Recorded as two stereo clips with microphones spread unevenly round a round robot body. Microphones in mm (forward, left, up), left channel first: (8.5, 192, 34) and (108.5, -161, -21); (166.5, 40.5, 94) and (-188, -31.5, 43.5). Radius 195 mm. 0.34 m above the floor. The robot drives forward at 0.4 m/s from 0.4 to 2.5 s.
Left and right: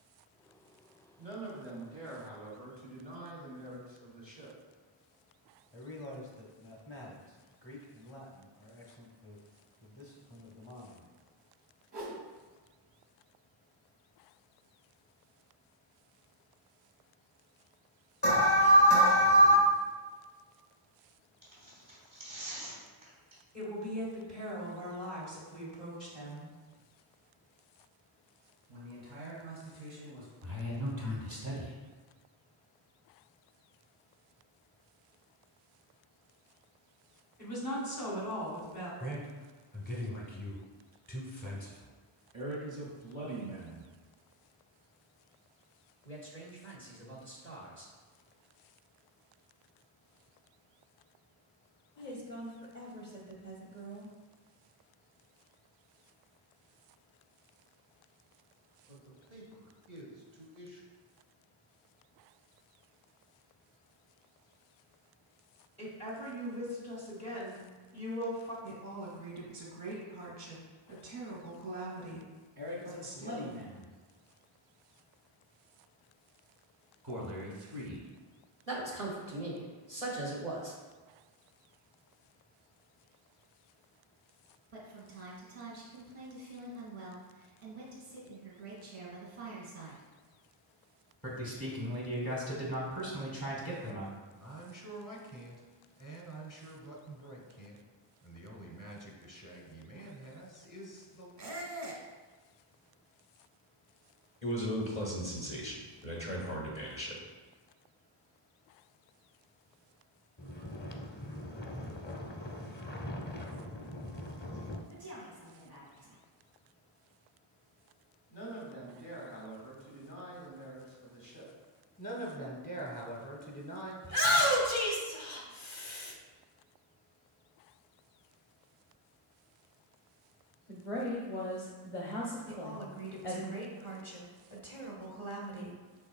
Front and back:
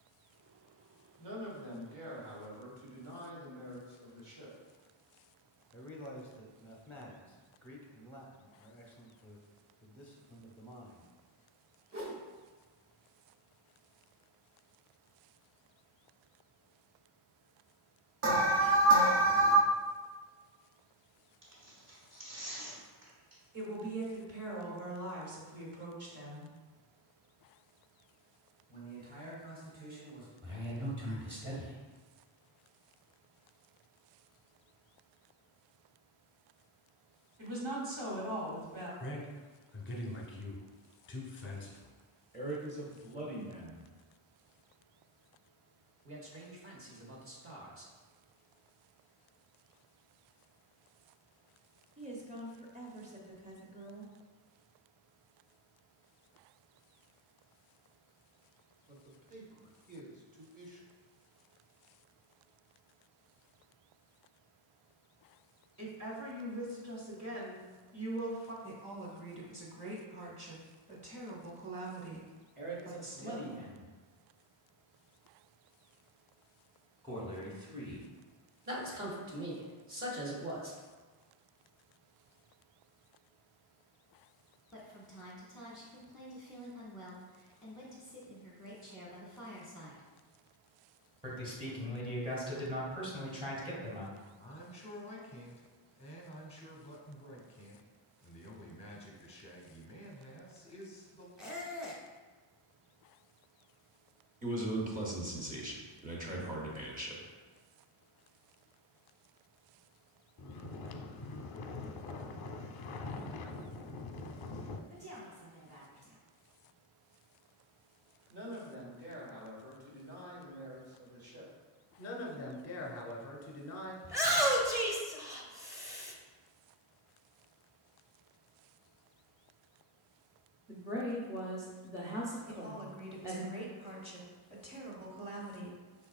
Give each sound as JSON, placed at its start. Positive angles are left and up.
{"t": 1.2, "sound": "a man speaking", "azimuth_deg": -170, "distance_m": 1.5}
{"t": 5.7, "sound": "a man speaking", "azimuth_deg": 110, "distance_m": 1.0}
{"t": 11.9, "sound": "a whoosh", "azimuth_deg": -135, "distance_m": 1.1}
{"t": 18.2, "sound": "an alarm", "azimuth_deg": 170, "distance_m": 0.8}
{"t": 21.4, "sound": "tearing paper", "azimuth_deg": -150, "distance_m": 2.0}
{"t": 23.5, "sound": "a woman speaking", "azimuth_deg": -155, "distance_m": 2.0}
{"t": 28.7, "sound": "a man speaking", "azimuth_deg": -120, "distance_m": 1.9}
{"t": 30.4, "sound": "a man speaking", "azimuth_deg": -130, "distance_m": 1.8}
{"t": 37.4, "sound": "a woman speaking", "azimuth_deg": -165, "distance_m": 1.9}
{"t": 39.0, "sound": "a man speaking", "azimuth_deg": 50, "distance_m": 1.2}
{"t": 42.3, "sound": "a man speaking", "azimuth_deg": -130, "distance_m": 1.0}
{"t": 46.0, "sound": "a man speaking", "azimuth_deg": -175, "distance_m": 1.3}
{"t": 52.0, "sound": "a woman speaking", "azimuth_deg": -175, "distance_m": 1.1}
{"t": 58.9, "sound": "a man speaking", "azimuth_deg": -155, "distance_m": 1.0}
{"t": 65.8, "sound": "a woman speaking", "azimuth_deg": -165, "distance_m": 1.9}
{"t": 68.6, "sound": "a woman speaking", "azimuth_deg": -120, "distance_m": 1.1}
{"t": 72.6, "sound": "a man speaking", "azimuth_deg": -120, "distance_m": 1.4}
{"t": 77.0, "sound": "a man speaking", "azimuth_deg": -100, "distance_m": 1.4}
{"t": 78.7, "sound": "a man speaking", "azimuth_deg": -165, "distance_m": 1.5}
{"t": 84.7, "sound": "a woman speaking", "azimuth_deg": -95, "distance_m": 1.0}
{"t": 91.2, "sound": "a man speaking", "azimuth_deg": 140, "distance_m": 1.7}
{"t": 94.4, "sound": "a man speaking", "azimuth_deg": 85, "distance_m": 1.2}
{"t": 101.4, "sound": "a squeak", "azimuth_deg": -90, "distance_m": 0.9}
{"t": 104.4, "sound": "a man speaking", "azimuth_deg": 180, "distance_m": 1.1}
{"t": 110.4, "sound": "snoring", "azimuth_deg": 40, "distance_m": 0.5}
{"t": 114.9, "sound": "a woman speaking", "azimuth_deg": -120, "distance_m": 1.3}
{"t": 118.3, "sound": "a man speaking", "azimuth_deg": 165, "distance_m": 1.9}
{"t": 122.0, "sound": "a man speaking", "azimuth_deg": 40, "distance_m": 0.9}
{"t": 124.0, "sound": "a shout", "azimuth_deg": 125, "distance_m": 1.1}
{"t": 130.7, "sound": "a woman speaking", "azimuth_deg": 140, "distance_m": 0.9}
{"t": 132.5, "sound": "a woman speaking", "azimuth_deg": -160, "distance_m": 1.2}